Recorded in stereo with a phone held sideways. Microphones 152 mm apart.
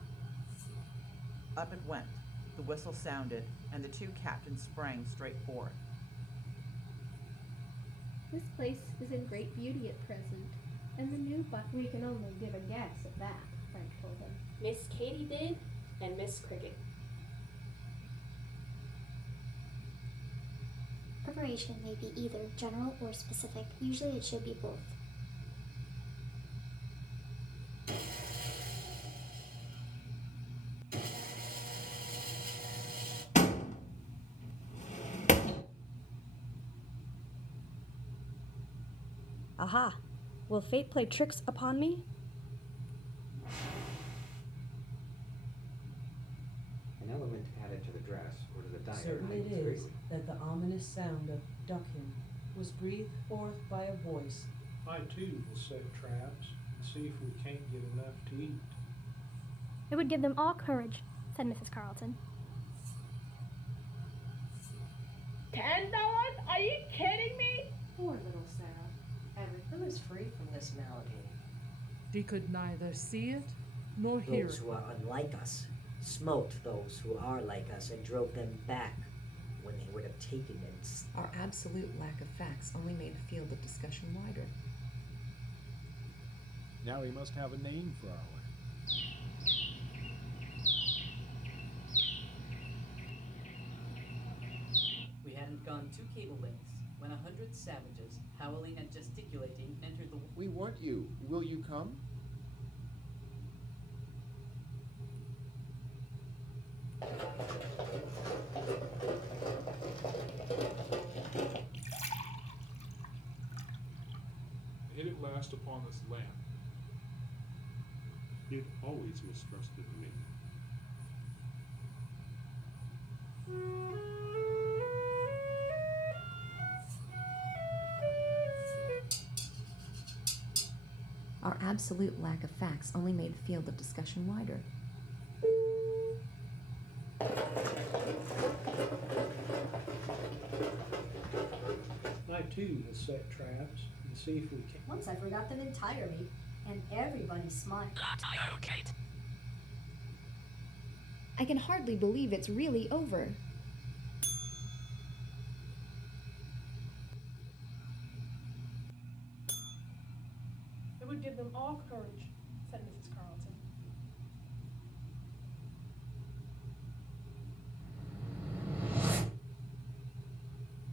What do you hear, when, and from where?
1.6 s a woman speaking: 15° right (ahead or behind), 1.0 m
8.3 s a woman speaking: 60° left (ahead or behind), 1.3 m
11.7 s a woman speaking: 30° left (ahead or behind), 2 m
14.6 s a woman speaking: 30° left (ahead or behind), 5 m
21.2 s a woman speaking: 30° right (ahead or behind), 3.5 m
27.9 s sawing: 75° right (ahead or behind), 1.8 m
33.4 s a door slam: 50° left (ahead or behind), 1.1 m
39.6 s a woman speaking: 35° left (ahead or behind), 0.6 m
43.3 s a whoosh: 5° right (ahead or behind), 7.5 m
47.0 s a man speaking: 25° left (ahead or behind), 3 m
48.9 s a woman speaking: 30° left (ahead or behind), 6 m
54.9 s a man speaking: 10° right (ahead or behind), 5 m
59.9 s a woman speaking: 10° left (ahead or behind), 0.5 m
65.5 s a shout: 15° left (ahead or behind), 2 m
67.9 s a woman speaking: 20° right (ahead or behind), 2.5 m
69.7 s a woman speaking: 10° left (ahead or behind), 7 m
72.1 s a woman speaking: 80° right, 0.8 m
74.3 s a man speaking: 5° left (ahead or behind), 3 m
81.1 s a woman speaking: 65° left (ahead or behind), 1.1 m
86.8 s a man speaking: 30° right (ahead or behind), 0.7 m
88.9 s a bird: 50° left (ahead or behind), 0.9 m
95.2 s a man speaking: 15° right (ahead or behind), 5 m
100.4 s a man speaking: 35° right (ahead or behind), 0.9 m
107.0 s running footsteps: 20° left (ahead or behind), 6.5 m; by 111.6 s 55° left (ahead or behind), 1.7 m
111.7 s a splash: 45° left (ahead or behind), 1.4 m
114.9 s a man speaking: 45° right (ahead or behind), 3.5 m
118.5 s a man speaking: 45° left (ahead or behind), 2.5 m
123.5 s a flute: 55° right (ahead or behind), 1.3 m
129.1 s dishes clattering: 30° right (ahead or behind), 3 m
131.4 s a woman speaking: 25° left (ahead or behind), 0.8 m
135.4 s a piano: 60° right (ahead or behind), 1.9 m
137.2 s running footsteps: 10° left (ahead or behind), 2.0 m; by 142.2 s 15° left (ahead or behind), 6.5 m
142.3 s a man speaking: 85° right, 2.5 m
144.9 s a woman speaking: 25° left (ahead or behind), 6.5 m
148.0 s whispering: centre (ahead or behind), 0.5 m
151.4 s a woman speaking: 55° left (ahead or behind), 0.9 m
154.2 s a bell: 10° left (ahead or behind), 2 m
161.0 s a woman speaking: 5° right (ahead or behind), 7 m
167.8 s a whoosh: 15° right (ahead or behind), 3.5 m